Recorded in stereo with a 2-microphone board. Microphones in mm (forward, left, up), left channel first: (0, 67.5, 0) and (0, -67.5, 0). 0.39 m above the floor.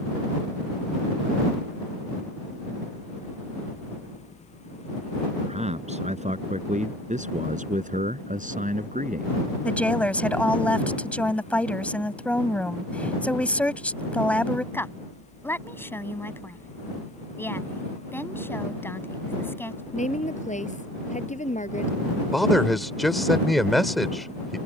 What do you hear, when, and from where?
5.4 s a man speaking: 55° right (ahead or behind); by 9.4 s 80° right
9.7 s a woman speaking: 10° left (ahead or behind)
14.7 s a woman speaking: 15° left (ahead or behind)
19.9 s a woman speaking: 65° left (ahead or behind)
22.3 s a man speaking: centre (ahead or behind)